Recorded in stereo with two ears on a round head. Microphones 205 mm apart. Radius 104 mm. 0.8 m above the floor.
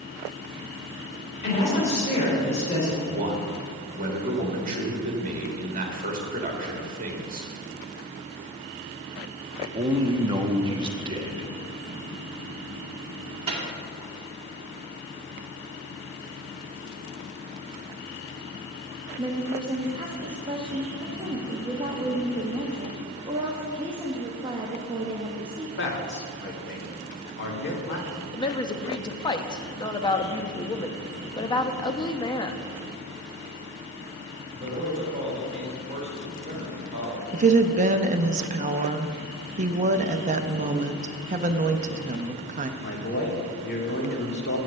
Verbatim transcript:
And it's not Sarah that says one, whether the woman should have been made in that first production of things. I only know he's dead. Many persons ask this question automatically without waiting to answer, or else hasten to reply before they have received. Facts, I think, are yet lacking. The members agreed to fight, not about a beautiful woman, but about an ugly man. If it had been in his power, he would at that moment have anointed him with kindness. My boy, you're going to install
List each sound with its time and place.
1.4 s a woman speaking: 35° left (ahead or behind), 3.5 m
3.1 s a man speaking: 35° right (ahead or behind), 2 m
9.6 s a man speaking: 20° right (ahead or behind), 0.8 m
13.5 s a microwave: 25° right (ahead or behind), 2.0 m
19.2 s a woman speaking: 20° right (ahead or behind), 0.9 m
25.8 s a man speaking: 50° left (ahead or behind), 1.6 m
28.3 s a woman speaking: 20° left (ahead or behind), 0.7 m
34.5 s a man speaking: 30° right (ahead or behind), 3.5 m
37.3 s a woman speaking: 30° right (ahead or behind), 0.6 m
42.8 s a man speaking: 45° left (ahead or behind), 2 m